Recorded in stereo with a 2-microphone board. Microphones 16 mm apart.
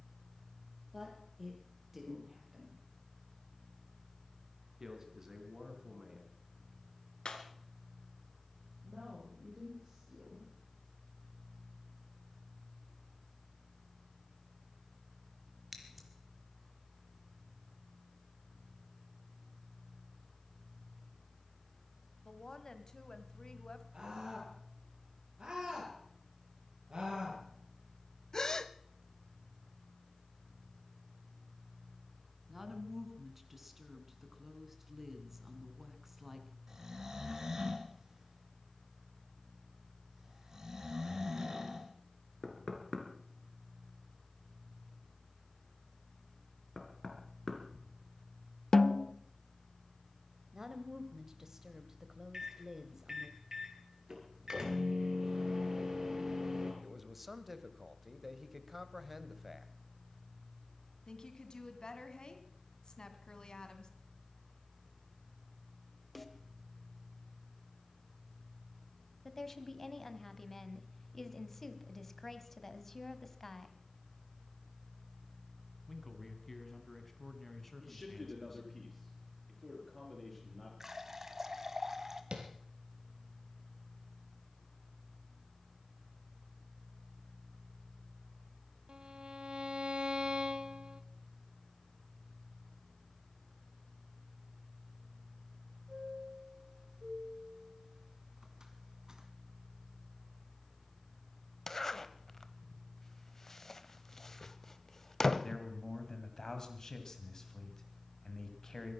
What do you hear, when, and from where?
0.9 s a woman speaking: 5° right (ahead or behind), 8.5 m; by 2.8 s 15° right (ahead or behind), 9.5 m
4.8 s a man speaking: 40° right (ahead or behind), 3.5 m
7.2 s breaking glass: 70° left (ahead or behind), 2.5 m
8.8 s a woman speaking: 45° right (ahead or behind), 8.5 m
15.7 s scissors: centre (ahead or behind), 2.5 m
22.2 s a woman speaking: 40° left (ahead or behind), 1.7 m
23.9 s a scream: 55° right (ahead or behind), 8.5 m
28.3 s a gasp: 35° left (ahead or behind), 0.7 m
32.5 s a woman speaking: 20° right (ahead or behind), 2.5 m
36.7 s snoring: 40° right (ahead or behind), 2.5 m
42.4 s knocking: 35° left (ahead or behind), 2.5 m
48.7 s a snare drum: 45° left (ahead or behind), 0.5 m
50.5 s a woman speaking: 25° right (ahead or behind), 1.1 m
52.3 s a microwave: 30° right (ahead or behind), 4 m
56.8 s a man speaking: 10° right (ahead or behind), 1.4 m
61.1 s a woman speaking: 60° left (ahead or behind), 2.0 m
66.2 s a snare drum: 10° left (ahead or behind), 1.4 m
69.2 s a woman speaking: 15° left (ahead or behind), 1.6 m
75.9 s a man speaking: 20° left (ahead or behind), 2.5 m
77.8 s a man speaking: 15° left (ahead or behind), 6.5 m
80.8 s a running tap: 30° right (ahead or behind), 1.4 m
82.3 s tapping: 80° right, 3 m
88.9 s a violin: 70° right (ahead or behind), 0.7 m
95.9 s a chime: 35° right (ahead or behind), 2 m
101.7 s a zipper: 25° left (ahead or behind), 0.9 m
105.4 s a man speaking: 40° left (ahead or behind), 2.0 m